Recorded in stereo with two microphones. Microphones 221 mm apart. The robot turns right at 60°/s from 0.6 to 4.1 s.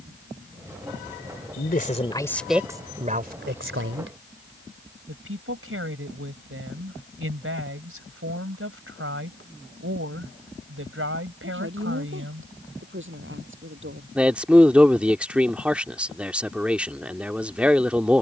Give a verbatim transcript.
"This is a nice fix," Ralph exclaimed. The people carried it with them in bags formed of tripe or the dried pericardium. The prisoner asked with a dull. They had smoothed over the extreme harshness of their separation, and there was very little more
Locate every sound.
1.6 s a man speaking: 125° left; by 4.2 s 80° right
5.1 s a woman speaking: 75° right (ahead or behind)
11.4 s a woman speaking: 60° right (ahead or behind)
14.2 s a man speaking: 5° right (ahead or behind)